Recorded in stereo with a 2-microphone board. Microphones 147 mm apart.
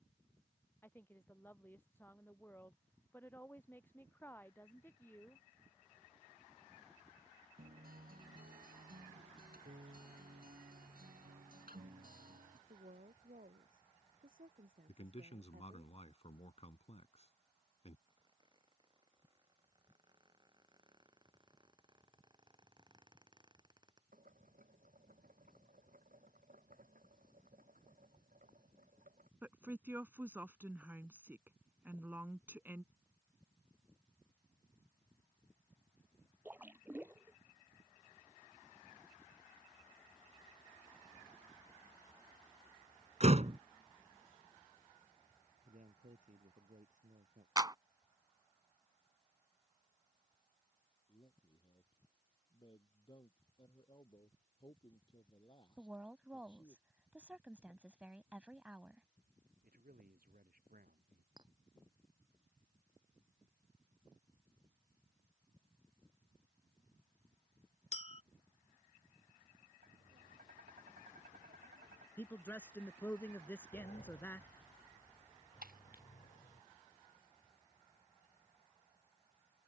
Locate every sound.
0.8 s a woman speaking: 15° left (ahead or behind)
7.6 s a guitar: 80° right
12.7 s a woman speaking: 70° right (ahead or behind)
14.9 s a man speaking: 45° left (ahead or behind)
18.1 s a squeak: 30° right (ahead or behind)
24.1 s boiling: 70° right (ahead or behind)
29.4 s a woman speaking: 10° right (ahead or behind)
36.5 s a splash: 10° right (ahead or behind)
43.2 s a door slam: 50° right (ahead or behind)
45.6 s a man speaking: 60° right (ahead or behind)
47.6 s a clap: 25° right (ahead or behind)
51.1 s a man speaking: 35° left (ahead or behind)
55.8 s a woman speaking: 10° right (ahead or behind)
59.6 s a man speaking: 80° right
61.4 s a clink: 30° right (ahead or behind)
67.9 s a clink: 50° left (ahead or behind)
69.8 s tapping: 80° right
72.2 s a man speaking: 15° left (ahead or behind)
73.7 s a sliding door: 55° left (ahead or behind)
75.6 s breaking glass: 90° right